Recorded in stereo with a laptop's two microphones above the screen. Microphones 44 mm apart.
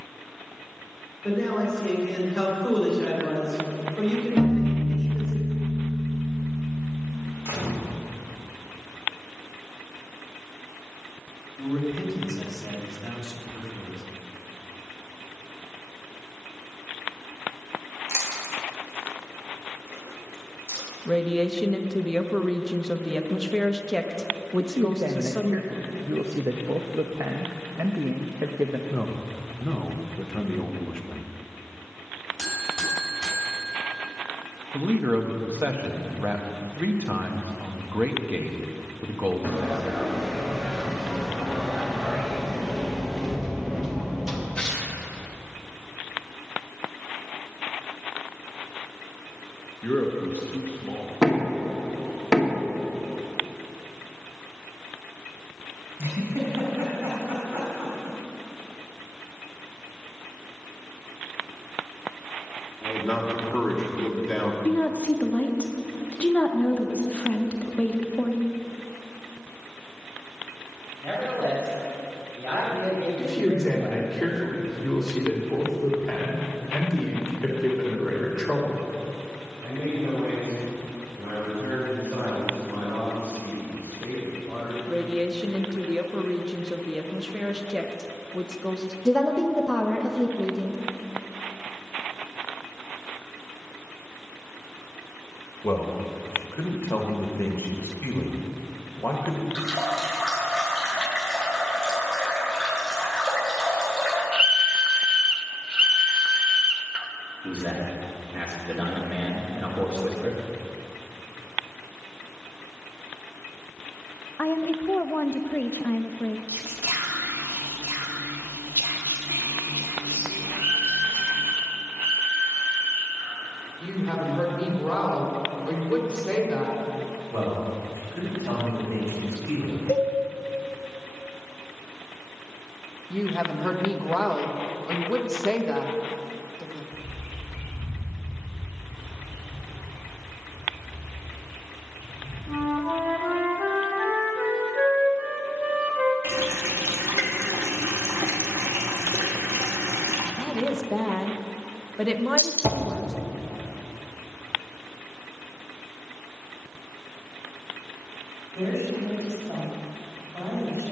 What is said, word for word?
But now I see again how foolish I was, for you can Your repentance, I said, is now superfluous. Radiation into the upper regions of the atmosphere is checked, which goes to sun. You will see that both the pan and the ink have given. No, no, return the old English thing. The leader of the procession rapped three times on the great gate with a golden tablet. Europe is too small. I had not the courage to look down. Did you not see the lights? Did you not know there was a friend that waited for you? Nevertheless, the idea is... If you examine it carefully, you will see that both the pen and the ink have given it greater trouble. I made no waste when I returned in silence to my office. Radiation into the upper regions of the atmosphere is checked, which goes to developing the power of lip reading. Well, she couldn't tell me the things she was feeling. Why couldn't she? Who's that? Asked the dying man in a hoarse whisper. I am a forewarned to preach, I am afraid. You haven't heard me growl, or you wouldn't say that. Well, you couldn't tell me the things she's feeling. You haven't heard me growl, or you wouldn't say that. Bad, but it might have been worse. There is no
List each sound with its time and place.
1.2 s a man speaking: 10° left (ahead or behind), 3.5 m
4.4 s a piano: 20° right (ahead or behind), 0.9 m
7.5 s a gunshot: 70° right (ahead or behind), 2.5 m
11.6 s a man speaking: 5° left (ahead or behind), 2.0 m
18.1 s chewing: 60° right (ahead or behind), 1.8 m
21.1 s a woman speaking: 10° left (ahead or behind), 0.8 m
24.6 s a man speaking: 70° right (ahead or behind), 0.6 m
28.9 s a man speaking: 15° left (ahead or behind), 0.9 m
32.4 s a buzzer: 5° left (ahead or behind), 3 m
34.7 s a man speaking: 35° right (ahead or behind), 1.3 m
39.4 s a sliding door: 5° right (ahead or behind), 1.5 m
44.5 s tearing paper: 20° left (ahead or behind), 3 m
49.8 s a man speaking: 35° left (ahead or behind), 0.9 m
51.2 s knocking: centre (ahead or behind), 1.7 m
56.0 s a giggle: 60° right (ahead or behind), 3.5 m
62.8 s a man speaking: 15° left (ahead or behind), 2 m
64.7 s a woman speaking: 25° left (ahead or behind), 1.1 m
71.0 s a man speaking: 30° right (ahead or behind), 4.5 m
73.2 s a man speaking: 10° left (ahead or behind), 2.5 m
79.6 s a man speaking: 65° right (ahead or behind), 4.5 m
84.9 s a woman speaking: 15° right (ahead or behind), 0.9 m
89.0 s a woman speaking: centre (ahead or behind), 0.8 m
95.6 s a man speaking: 60° left (ahead or behind), 1.2 m
99.5 s a running tap: 5° right (ahead or behind), 3.5 m
104.3 s a scream: 20° right (ahead or behind), 0.8 m
107.4 s a man speaking: 35° right (ahead or behind), 2 m
114.4 s a woman speaking: 40° left (ahead or behind), 0.6 m
116.5 s whispering: 55° right (ahead or behind), 1.7 m
120.5 s a scream: 65° right (ahead or behind), 4 m
123.8 s a woman speaking: 20° left (ahead or behind), 2.5 m
127.3 s a man speaking: 85° right, 4.5 m
129.9 s a cowbell: 45° left (ahead or behind), 1.1 m
133.1 s a woman speaking: 5° right (ahead or behind), 1.4 m
136.9 s a bird: 50° right (ahead or behind), 1.9 m
142.5 s a flute: 30° right (ahead or behind), 1.8 m
146.2 s a running tap: 60° right (ahead or behind), 1.1 m
150.4 s a woman speaking: centre (ahead or behind), 0.9 m
152.4 s a gunshot: 45° right (ahead or behind), 0.6 m
158.6 s a woman speaking: 80° right, 5 m